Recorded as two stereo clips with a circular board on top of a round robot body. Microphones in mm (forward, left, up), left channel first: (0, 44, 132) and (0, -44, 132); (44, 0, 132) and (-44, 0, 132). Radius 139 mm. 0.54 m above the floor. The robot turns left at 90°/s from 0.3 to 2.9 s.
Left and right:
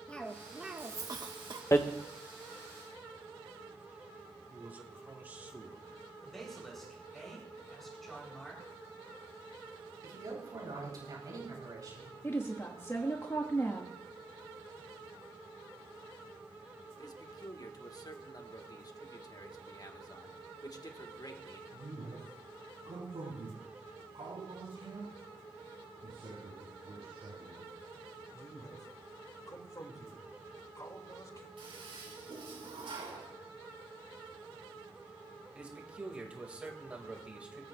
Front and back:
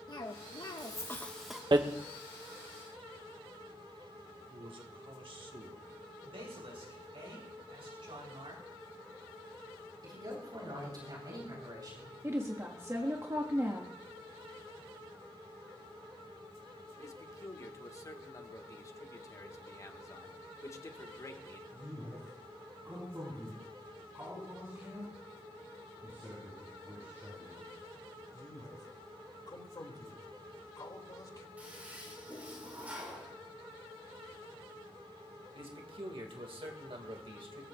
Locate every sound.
0.1 s a cough: 15° left, 1.6 m; by 1.6 s 105° right, 1.6 m
1.7 s hammering: 150° left, 1.4 m; by 1.8 s 140° left, 1.4 m
4.5 s a man speaking: 160° right, 2 m
6.2 s a man speaking: 175° left, 7 m
10.0 s a man speaking: 135° right, 9 m
12.2 s a woman speaking: 135° left, 1.7 m
17.0 s a man speaking: 50° left, 1.8 m
21.7 s a man speaking: 120° right, 7 m
28.3 s a man speaking: 40° left, 2.5 m
31.6 s a toilet flushing: 105° right, 6.5 m
35.5 s a man speaking: 165° right, 2.5 m